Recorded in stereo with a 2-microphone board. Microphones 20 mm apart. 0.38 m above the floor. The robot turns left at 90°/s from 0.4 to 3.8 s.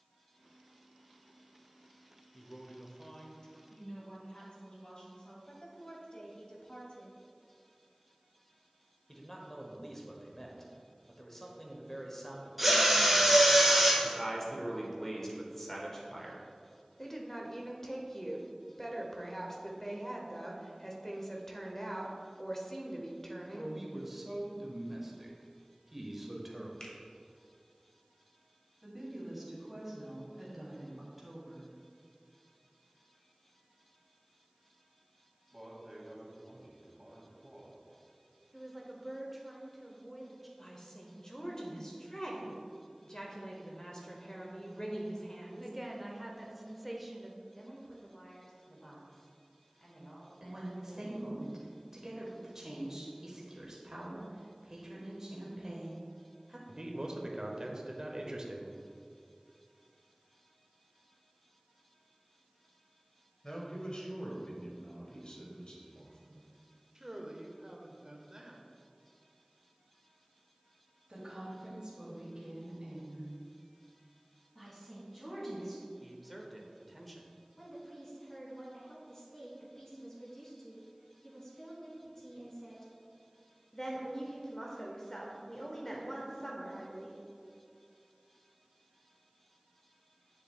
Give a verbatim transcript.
He did not know in the least what they meant, but there was something very sound about them. His eyes literally blazed with savage fire. They did not even take you. Better, perhaps, that they had, though, as things have turned out, or seem to be turning. For we were so domestic, he so terrible. The Bibulus de Quesnel had died in October. But they left the money to buy the cloth. It was like a bird trying to avoid the... By Saint George and his dragon! Ejaculated the master of Harrowby, wringing his hands. Again I had that sensation of... Then we put the wires into the box, and they all... And when at the same moment, together with the change, he secures power, patronage, and pay... Indeed, most of the contents did not interest him. Now give us your opinion, Nobby, said Missus Morphin. Surely you haven't done that. The conference will begin in... By Saint George and his... He observed it with attention. When the priest heard what a helpless state the feast was reduced to, he was filled with pity and said, Then, when you came to Moscow yourself, we only met once somewhere, I believe.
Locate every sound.
2.3 s a man speaking: 155° left, 1.1 m; by 3.6 s 40° left, 1.1 m
3.7 s a woman speaking: 55° left (ahead or behind), 3 m; by 5.4 s 50° left (ahead or behind), 3 m
5.5 s a woman speaking: 50° left (ahead or behind), 1.7 m
9.1 s a man speaking: 15° left (ahead or behind), 1.2 m
12.6 s a drill: 10° right (ahead or behind), 2 m
14.0 s a man speaking: 20° left (ahead or behind), 1.3 m
17.0 s a woman speaking: 20° left (ahead or behind), 1.0 m
23.6 s a man speaking: 15° right (ahead or behind), 1.2 m
26.8 s a finger snap: 40° left (ahead or behind), 1.4 m
28.8 s a woman speaking: 5° right (ahead or behind), 2.5 m
35.5 s a man speaking: 10° right (ahead or behind), 2.5 m
38.5 s a woman speaking: centre (ahead or behind), 0.9 m
40.6 s a woman speaking: 35° left (ahead or behind), 1.0 m
45.6 s a woman speaking: centre (ahead or behind), 0.9 m
47.5 s a woman speaking: 30° left (ahead or behind), 1.6 m
50.4 s a woman speaking: 25° right (ahead or behind), 1.5 m
56.7 s a man speaking: 35° right (ahead or behind), 1.0 m
63.4 s a man speaking: 50° left (ahead or behind), 1.6 m
67.0 s a man speaking: 35° right (ahead or behind), 1.0 m
71.1 s a woman speaking: 45° right (ahead or behind), 2 m
74.5 s a woman speaking: 15° left (ahead or behind), 2.5 m
76.0 s a man speaking: 5° left (ahead or behind), 0.9 m
77.6 s a woman speaking: 25° left (ahead or behind), 3 m
83.7 s a woman speaking: 25° left (ahead or behind), 0.9 m